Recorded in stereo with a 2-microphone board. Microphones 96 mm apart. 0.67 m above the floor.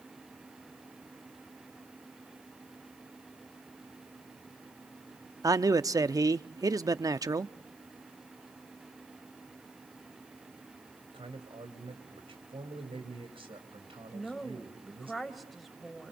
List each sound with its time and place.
5.4 s a man speaking: 40° right (ahead or behind), 0.8 m
11.1 s a man speaking: 65° right (ahead or behind), 4.5 m
14.1 s a woman speaking: centre (ahead or behind), 4.5 m